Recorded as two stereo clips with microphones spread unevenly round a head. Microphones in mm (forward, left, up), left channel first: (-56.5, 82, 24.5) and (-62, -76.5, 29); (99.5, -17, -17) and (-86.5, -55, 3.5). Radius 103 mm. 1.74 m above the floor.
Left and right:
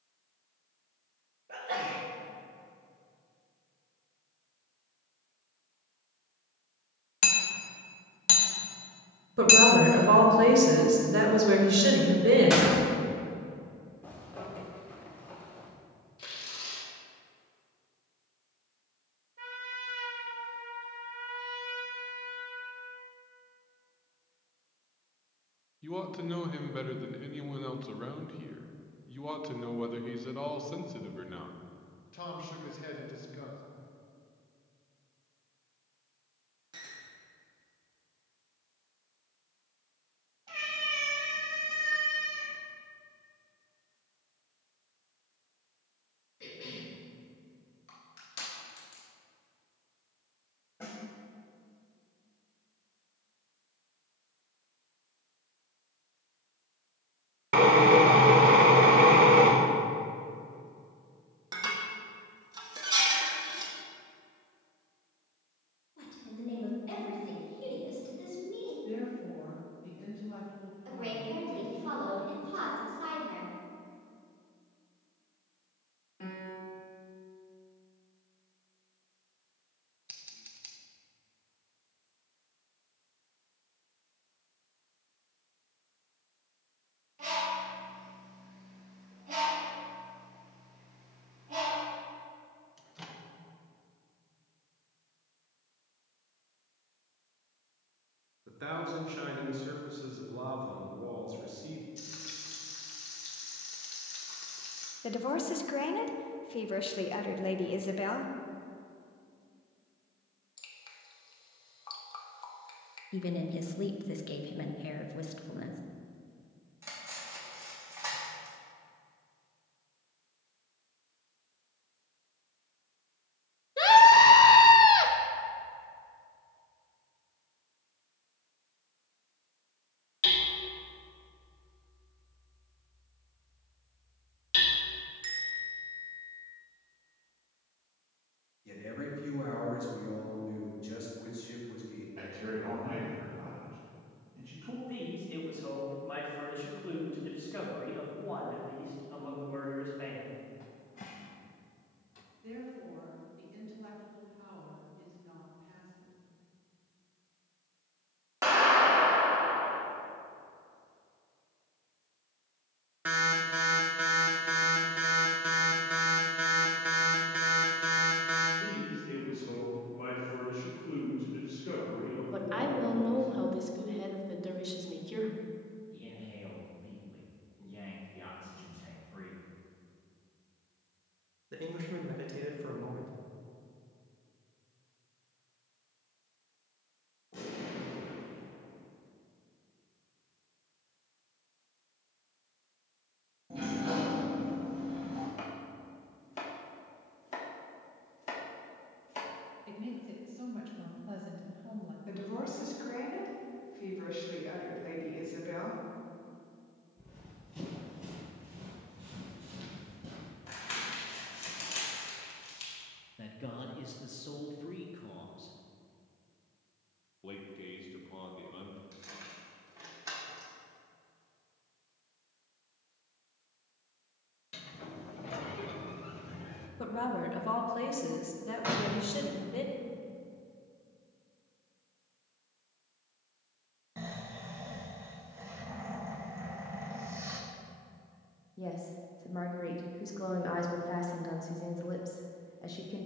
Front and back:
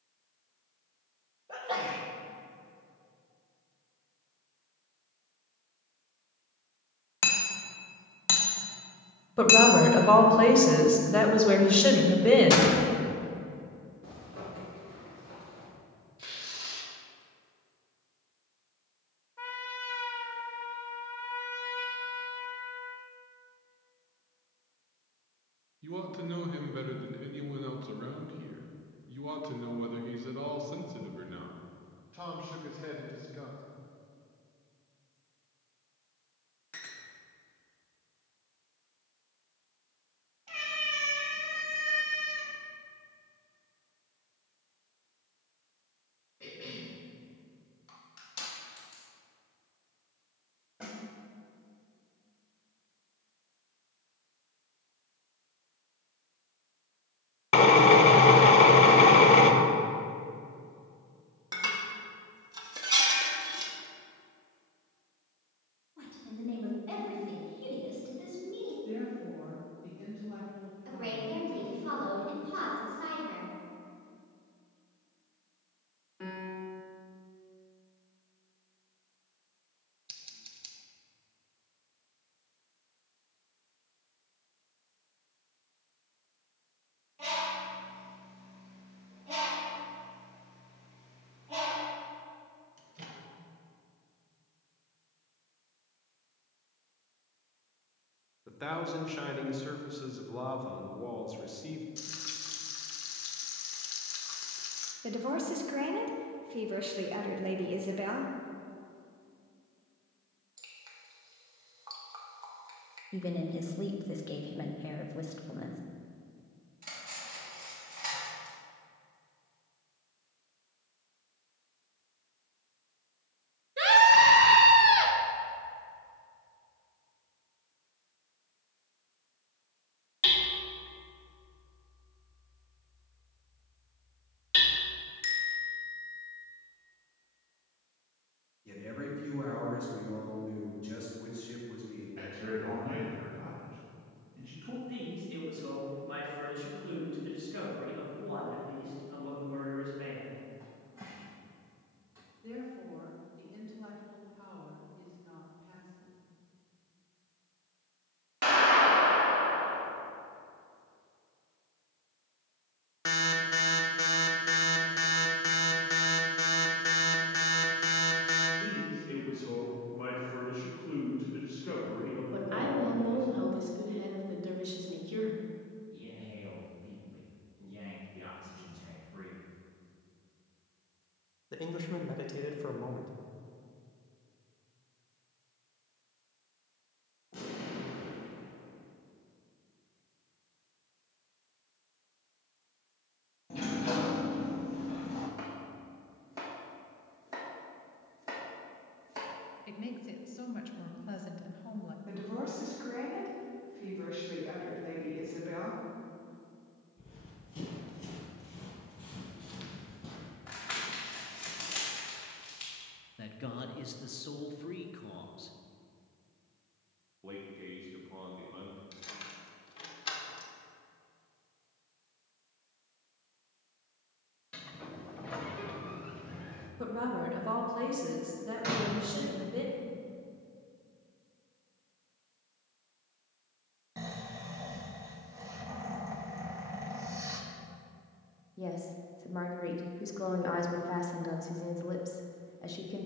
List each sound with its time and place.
1.5 s a sneeze: 110° right, 2.0 m
7.2 s hammering: 90° left, 0.6 m
9.4 s a woman speaking: 75° right, 1.1 m
12.5 s a gunshot: 15° right, 1.0 m
14.0 s a zipper: 165° left, 2.5 m
16.2 s tearing paper: 135° left, 1.7 m
19.4 s a trumpet: 70° right, 0.7 m
25.8 s a man speaking: 175° left, 0.7 m
32.1 s a man speaking: 110° left, 1.1 m
36.7 s a clink: 70° right, 0.8 m
40.5 s a cat meowing: 140° right, 2 m
46.4 s a cough: 90° left, 1.7 m
47.9 s crushing: 80° left, 1.9 m
50.8 s a snare drum: 135° left, 1.6 m
57.5 s a drill: 45° right, 0.7 m
61.5 s dishes clattering: 130° right, 0.9 m
66.0 s a woman speaking: 110° left, 2.5 m
68.8 s a woman speaking: 120° left, 2.5 m
70.8 s a woman speaking: 140° right, 2.5 m
76.2 s a piano: 105° left, 1.5 m
80.1 s scissors: 160° right, 0.6 m
87.2 s a bird: 120° right, 1.7 m
92.8 s a microwave: straight behind, 0.8 m
98.5 s a man speaking: 80° right, 0.9 m
102.0 s frying: 30° left, 0.7 m
105.0 s a woman speaking: 135° left, 0.6 m
110.6 s dripping: 135° left, 0.7 m
113.1 s a woman speaking: 90° left, 0.5 m
116.8 s cutlery clinking: 155° right, 1.6 m
123.8 s a scream: 150° left, 0.9 m
130.2 s hammering: 90° left, 1.7 m
135.2 s a bell: 40° right, 0.8 m
138.7 s a man speaking: 95° left, 1.8 m
142.2 s a man speaking: 135° right, 1.4 m
144.9 s a man speaking: 165° left, 2.5 m
150.6 s a cupboard door: 120° left, 0.8 m
152.4 s a woman speaking: 105° right, 2.5 m
158.4 s a clap: 160° right, 2.5 m
163.1 s an alarm: 40° right, 0.9 m
168.6 s a man speaking: 90° left, 2.5 m
172.3 s a woman speaking: straight behind, 1.4 m
175.9 s a man speaking: 155° left, 1.6 m
181.5 s a man speaking: 55° right, 0.7 m
187.3 s an explosion: 55° left, 1.5 m
193.5 s a sliding door: 40° right, 1.0 m
195.4 s chopping: 125° left, 1.5 m
199.7 s a woman speaking: 30° right, 0.8 m
202.1 s a woman speaking: 110° left, 1.9 m
207.0 s running footsteps: 35° left, 1.9 m; by 210.3 s 85° right, 2.5 m
210.5 s crumpling: 100° left, 1.8 m
213.2 s a man speaking: 45° left, 0.5 m
217.2 s a man speaking: 130° left, 0.6 m
218.9 s keys jangling: 35° right, 0.8 m
224.5 s a sliding door: 100° left, 0.6 m
226.8 s a woman speaking: 135° left, 1.0 m
228.6 s a door slam: 165° right, 1.2 m
234.0 s snoring: 140° right, 0.6 m
238.6 s a woman speaking: 70° left, 0.6 m